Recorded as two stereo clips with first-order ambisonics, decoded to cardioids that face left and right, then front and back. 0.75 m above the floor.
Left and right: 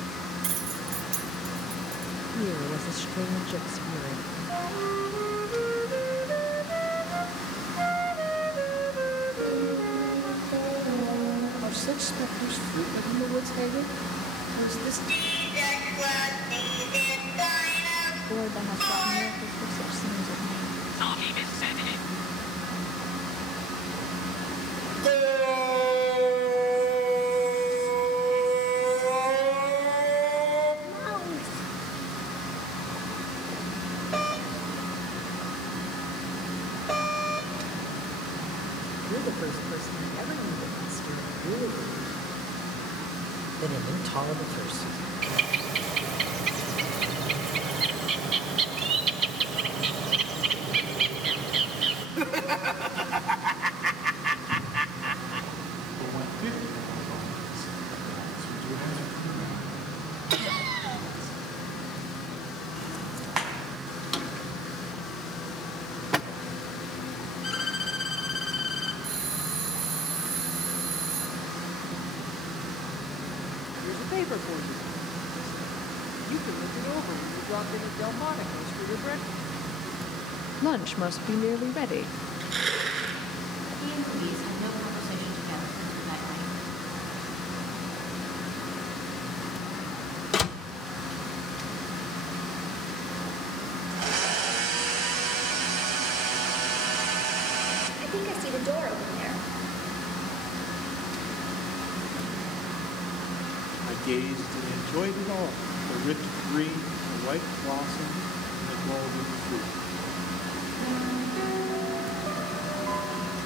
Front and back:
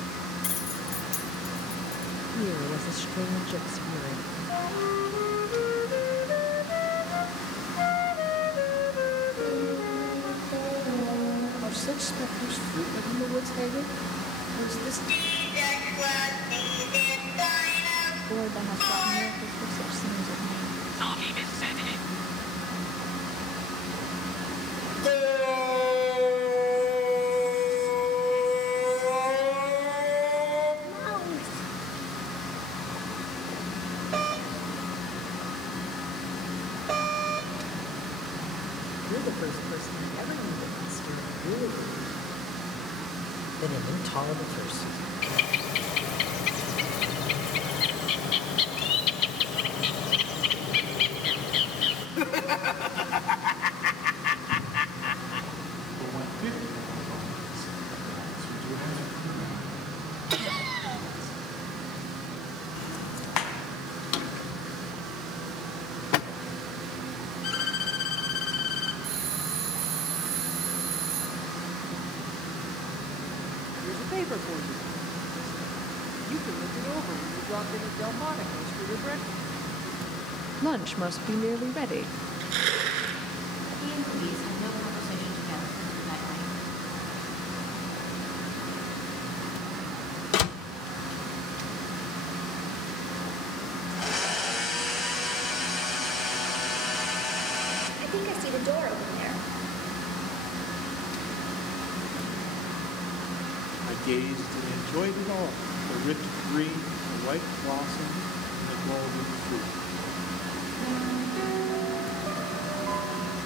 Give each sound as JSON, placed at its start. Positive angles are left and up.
{"t": 0.4, "sound": "keys jangling", "azimuth_deg": -45, "distance_m": 0.6}
{"t": 2.4, "sound": "a woman speaking", "azimuth_deg": 20, "distance_m": 0.5}
{"t": 4.5, "sound": "a flute", "azimuth_deg": -15, "distance_m": 0.9}
{"t": 9.4, "sound": "singing", "azimuth_deg": -95, "distance_m": 6.5}
{"t": 11.6, "sound": "a man speaking", "azimuth_deg": -85, "distance_m": 1.9}
{"t": 15.1, "sound": "singing", "azimuth_deg": -20, "distance_m": 3.5}
{"t": 18.3, "sound": "a woman speaking", "azimuth_deg": 150, "distance_m": 0.6}
{"t": 20.9, "sound": "whispering", "azimuth_deg": 90, "distance_m": 0.7}
{"t": 25.0, "sound": "a shout", "azimuth_deg": -55, "distance_m": 3.5}
{"t": 30.8, "sound": "a child speaking", "azimuth_deg": 25, "distance_m": 0.9}
{"t": 34.1, "sound": "a doorbell", "azimuth_deg": -155, "distance_m": 0.9}
{"t": 39.1, "sound": "a woman speaking", "azimuth_deg": -30, "distance_m": 3.0}
{"t": 43.6, "sound": "a man speaking", "azimuth_deg": -35, "distance_m": 2.0}
{"t": 45.2, "sound": "a bird", "azimuth_deg": -35, "distance_m": 1.2}
{"t": 52.2, "sound": "laughter", "azimuth_deg": -20, "distance_m": 1.4}
{"t": 54.5, "sound": "breathing", "azimuth_deg": 10, "distance_m": 3.5}
{"t": 56.0, "sound": "a man speaking", "azimuth_deg": -105, "distance_m": 5.5}
{"t": 60.3, "sound": "laughter", "azimuth_deg": -110, "distance_m": 1.9}
{"t": 62.8, "sound": "ticking", "azimuth_deg": -20, "distance_m": 3.0}
{"t": 64.1, "sound": "a drawer", "azimuth_deg": -5, "distance_m": 0.9}
{"t": 67.4, "sound": "a violin", "azimuth_deg": 20, "distance_m": 1.4}
{"t": 69.0, "sound": "a bell", "azimuth_deg": -125, "distance_m": 8.0}
{"t": 73.8, "sound": "a woman speaking", "azimuth_deg": 95, "distance_m": 0.9}
{"t": 80.6, "sound": "a woman speaking", "azimuth_deg": 80, "distance_m": 0.7}
{"t": 82.4, "sound": "crushing", "azimuth_deg": -155, "distance_m": 4.0}
{"t": 83.8, "sound": "a woman speaking", "azimuth_deg": -55, "distance_m": 6.0}
{"t": 90.3, "sound": "a door slam", "azimuth_deg": 20, "distance_m": 0.9}
{"t": 93.9, "sound": "a blender", "azimuth_deg": -70, "distance_m": 3.0}
{"t": 98.0, "sound": "a woman speaking", "azimuth_deg": -160, "distance_m": 3.5}
{"t": 103.8, "sound": "a man speaking", "azimuth_deg": 30, "distance_m": 1.4}
{"t": 110.8, "sound": "a piano", "azimuth_deg": -105, "distance_m": 4.5}